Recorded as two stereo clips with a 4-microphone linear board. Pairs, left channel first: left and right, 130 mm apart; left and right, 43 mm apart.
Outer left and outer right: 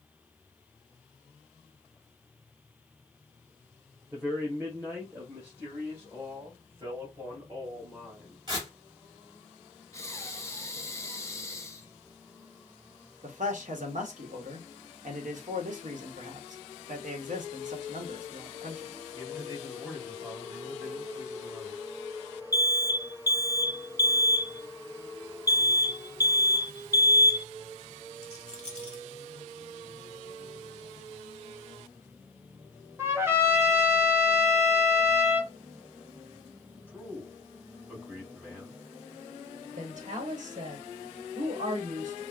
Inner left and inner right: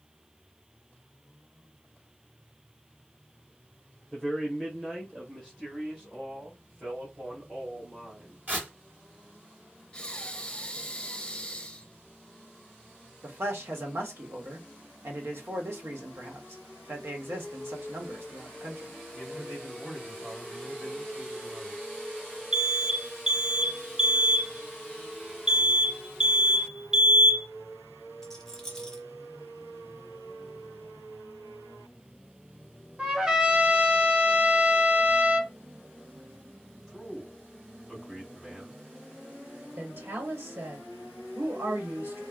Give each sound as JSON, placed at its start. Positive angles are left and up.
{"t": 4.1, "sound": "a man speaking", "side_deg": -10, "distance_m": 1.4}
{"t": 8.5, "sound": "tearing paper", "side_deg": -35, "distance_m": 3.5}
{"t": 9.9, "sound": "breathing", "side_deg": 20, "distance_m": 0.8}
{"t": 13.2, "sound": "a man speaking", "side_deg": -75, "distance_m": 1.4}
{"t": 19.1, "sound": "a man speaking", "side_deg": -20, "distance_m": 3.0}
{"t": 22.5, "sound": "an alarm", "side_deg": -20, "distance_m": 0.5}
{"t": 28.2, "sound": "a rattle", "side_deg": 10, "distance_m": 1.6}
{"t": 33.0, "sound": "a trumpet", "side_deg": -20, "distance_m": 0.9}
{"t": 36.9, "sound": "a man speaking", "side_deg": -15, "distance_m": 3.0}
{"t": 39.8, "sound": "a woman speaking", "side_deg": -65, "distance_m": 1.4}